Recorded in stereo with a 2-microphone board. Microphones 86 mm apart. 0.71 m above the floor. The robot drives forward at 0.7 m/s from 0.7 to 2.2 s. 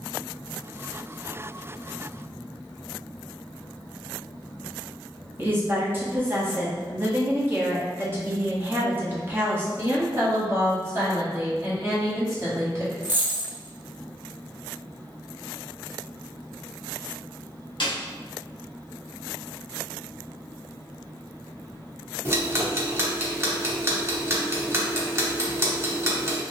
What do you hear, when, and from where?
5.4 s a woman speaking: 25° right (ahead or behind), 1.1 m
9.8 s a woman speaking: 35° right (ahead or behind), 1.5 m
13.0 s a dropped coin: 20° right (ahead or behind), 0.9 m
17.8 s a snare drum: 65° left (ahead or behind), 1.3 m
22.2 s ticking: 30° right (ahead or behind), 0.8 m